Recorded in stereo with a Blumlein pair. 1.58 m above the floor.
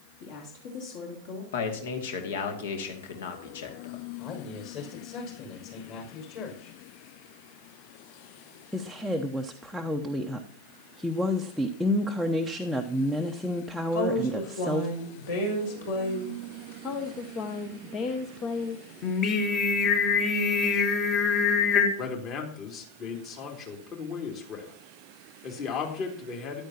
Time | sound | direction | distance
0.2 | a woman speaking | 50° left | 3.5 m
1.5 | a man speaking | 60° left | 2.5 m
4.2 | a man speaking | 40° left | 6 m
8.7 | a woman speaking | straight ahead | 0.8 m
13.9 | a woman speaking | 55° left | 6 m
16.8 | a woman speaking | 30° left | 1.0 m
19.0 | singing | 30° left | 1.8 m
22.0 | a man speaking | 35° left | 3 m